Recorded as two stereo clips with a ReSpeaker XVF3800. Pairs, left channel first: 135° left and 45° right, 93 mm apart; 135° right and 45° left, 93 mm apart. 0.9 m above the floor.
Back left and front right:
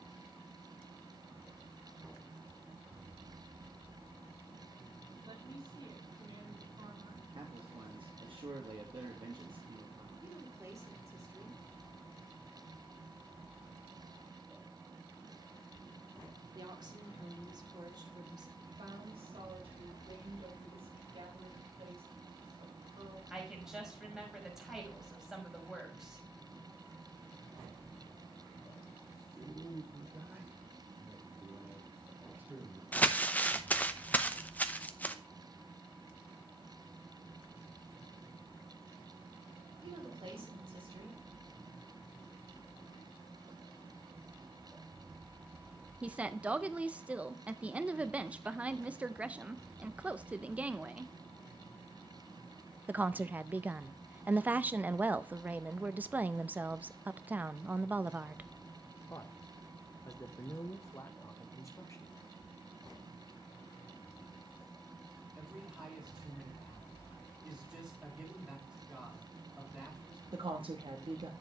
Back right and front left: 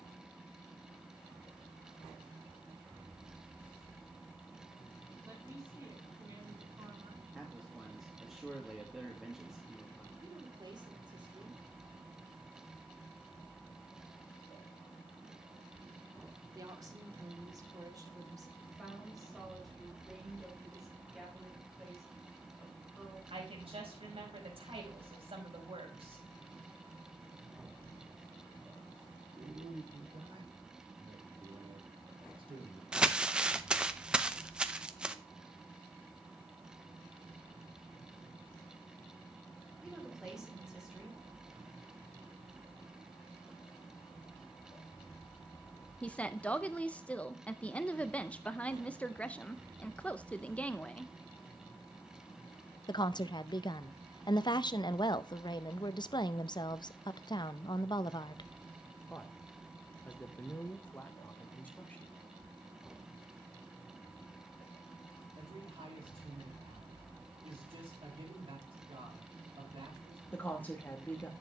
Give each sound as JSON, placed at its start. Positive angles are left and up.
{"t": 5.2, "sound": "a woman speaking", "azimuth_deg": -15, "distance_m": 8.0}
{"t": 7.3, "sound": "a man speaking", "azimuth_deg": -40, "distance_m": 1.6}
{"t": 10.2, "sound": "a woman speaking", "azimuth_deg": 10, "distance_m": 3.0}
{"t": 16.6, "sound": "a woman speaking", "azimuth_deg": -5, "distance_m": 2.0}
{"t": 18.6, "sound": "a woman speaking", "azimuth_deg": -45, "distance_m": 4.5}
{"t": 23.3, "sound": "a woman speaking", "azimuth_deg": 40, "distance_m": 4.0}
{"t": 29.3, "sound": "a man speaking", "azimuth_deg": 25, "distance_m": 2.5}
{"t": 32.9, "sound": "crumpling", "azimuth_deg": 105, "distance_m": 0.7}
{"t": 39.8, "sound": "a woman speaking", "azimuth_deg": -40, "distance_m": 6.5}
{"t": 46.0, "sound": "a woman speaking", "azimuth_deg": -90, "distance_m": 0.5}
{"t": 52.9, "sound": "a woman speaking", "azimuth_deg": -115, "distance_m": 0.5}
{"t": 59.1, "sound": "a man speaking", "azimuth_deg": 165, "distance_m": 0.8}
{"t": 65.3, "sound": "a man speaking", "azimuth_deg": 35, "distance_m": 4.5}
{"t": 70.3, "sound": "a woman speaking", "azimuth_deg": -65, "distance_m": 1.0}